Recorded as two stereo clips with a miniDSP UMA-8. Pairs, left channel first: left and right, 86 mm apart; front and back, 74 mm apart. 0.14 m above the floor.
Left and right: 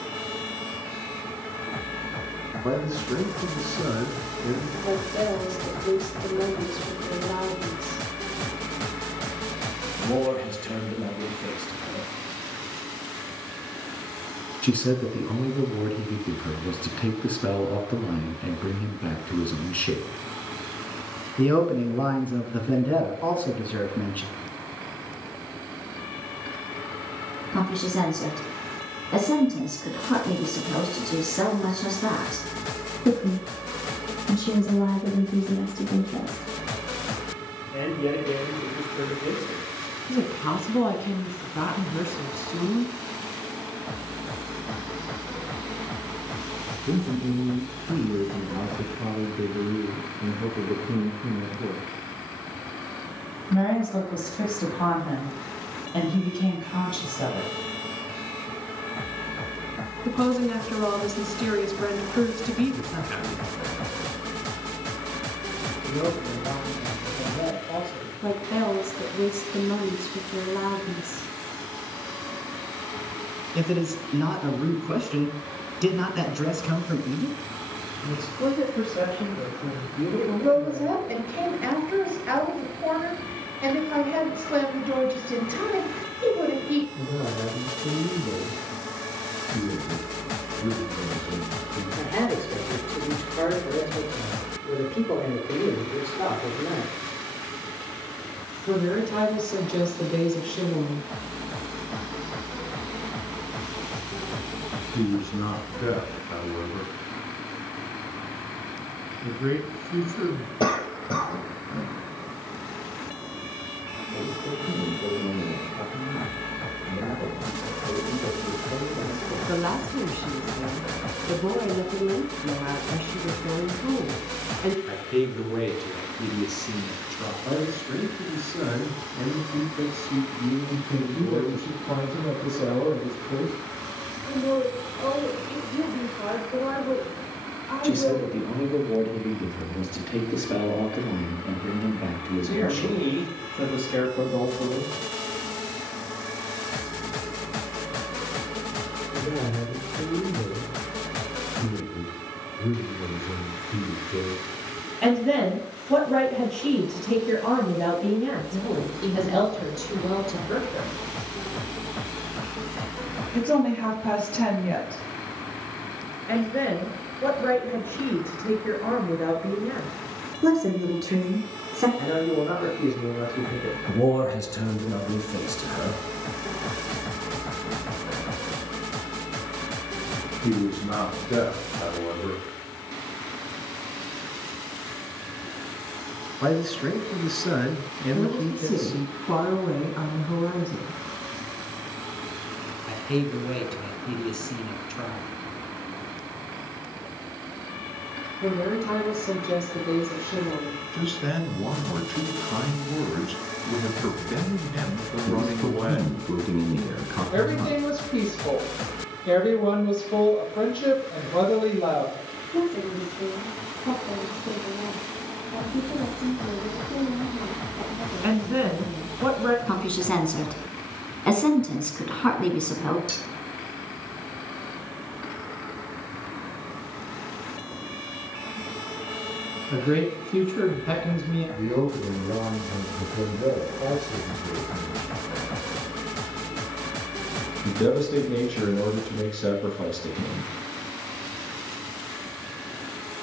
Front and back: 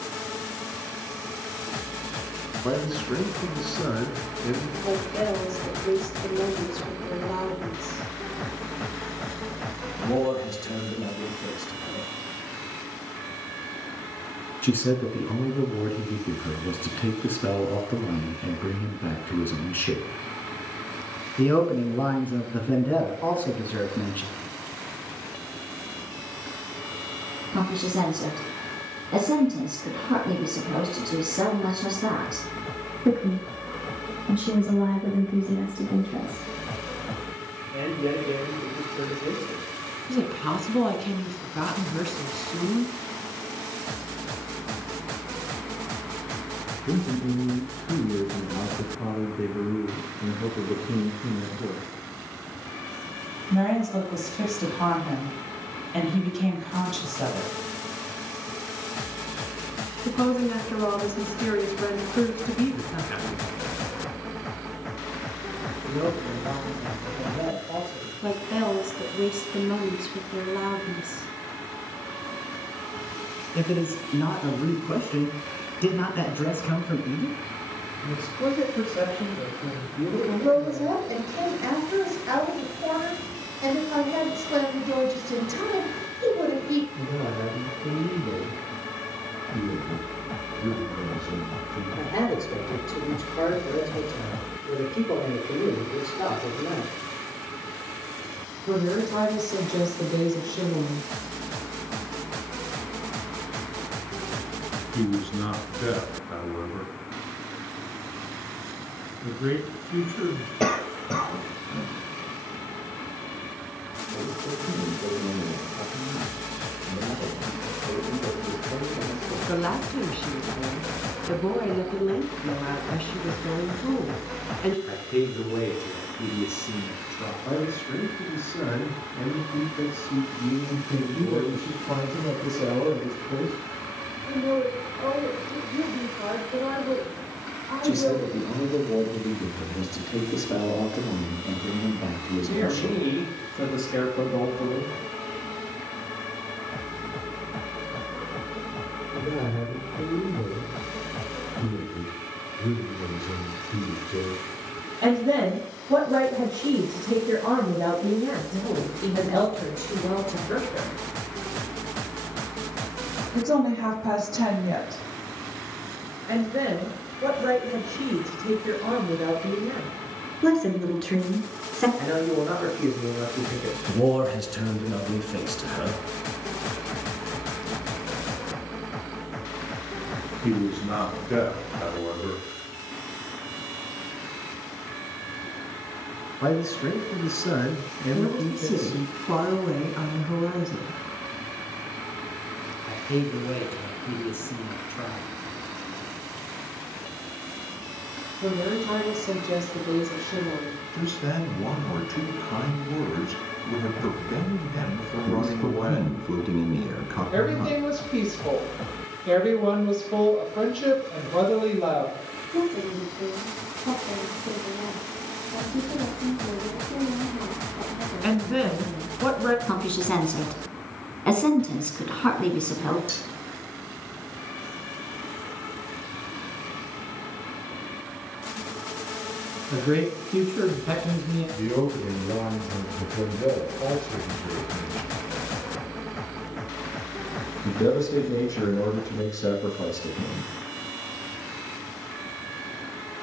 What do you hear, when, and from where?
2.6 s a man speaking: 95° right, 1.3 m
4.8 s a woman speaking: 105° left, 3.5 m
10.0 s a man speaking: 20° left, 3 m
14.6 s a man speaking: 30° left, 1.4 m
21.4 s a man speaking: 40° left, 1.4 m
27.5 s a woman speaking: 170° left, 4.5 m
33.0 s a woman speaking: 110° left, 1.6 m
37.7 s a man speaking: 140° left, 4 m
40.1 s a woman speaking: 85° left, 1.3 m
46.9 s a man speaking: 75° right, 1.5 m
53.5 s a woman speaking: 95° left, 3.5 m
60.0 s a woman speaking: 10° left, 1.3 m
65.8 s a man speaking: 130° left, 4.5 m
68.2 s a woman speaking: 115° left, 1.4 m
73.5 s a man speaking: 10° right, 1.3 m
78.0 s a man speaking: 65° left, 3 m
80.2 s a woman speaking: 155° right, 2 m
87.0 s a man speaking: 160° left, 4.5 m
92.0 s a man speaking: 30° left, 3.5 m
98.7 s a woman speaking: 170° left, 3 m
104.9 s a man speaking: 85° left, 1.6 m
109.2 s a man speaking: 135° right, 2 m
110.6 s a cough: 85° left, 3 m
114.1 s a man speaking: 135° left, 3.5 m
119.5 s a woman speaking: 55° right, 1.3 m
124.9 s a man speaking: straight ahead, 2 m
127.5 s a man speaking: 45° right, 2 m
130.7 s a man speaking: 135° left, 3.5 m
134.2 s a woman speaking: 165° left, 4 m
137.8 s a man speaking: 30° left, 3 m
142.5 s a man speaking: 30° left, 2.5 m
149.1 s a man speaking: 30° left, 3 m
155.0 s a woman speaking: 175° left, 3.5 m
158.5 s a woman speaking: 55° left, 3 m
163.3 s a woman speaking: 160° left, 3 m
166.3 s a woman speaking: 150° left, 2 m
170.4 s a woman speaking: 80° right, 2 m
172.0 s a man speaking: 110° left, 2 m
173.9 s a man speaking: 95° left, 1.8 m
180.4 s a man speaking: 100° left, 3 m
186.4 s a man speaking: 5° left, 1.4 m
188.1 s a woman speaking: 110° left, 1.2 m
192.9 s a man speaking: 15° left, 1.6 m
198.4 s a woman speaking: 140° left, 3.5 m
200.9 s a man speaking: 5° right, 1.8 m
205.3 s a man speaking: 120° right, 1.0 m
207.3 s a woman speaking: 105° left, 3 m
212.5 s a woman speaking: 160° left, 3.5 m
218.2 s a woman speaking: 105° right, 1.5 m
219.7 s a woman speaking: 40° left, 1.2 m
223.1 s cutlery clinking: 115° left, 4 m
229.7 s a man speaking: 140° left, 1.3 m
231.6 s a man speaking: 60° right, 2.5 m
237.6 s a man speaking: 10° left, 2.0 m